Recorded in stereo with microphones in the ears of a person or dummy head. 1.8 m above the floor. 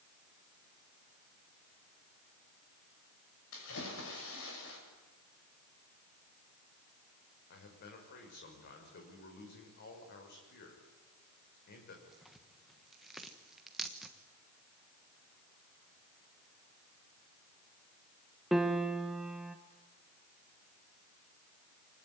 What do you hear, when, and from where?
3.5 s a splash: 85° left, 7 m
7.5 s a man speaking: 55° left (ahead or behind), 5.5 m
12.1 s tearing paper: centre (ahead or behind), 1.4 m
18.5 s a piano: centre (ahead or behind), 1.5 m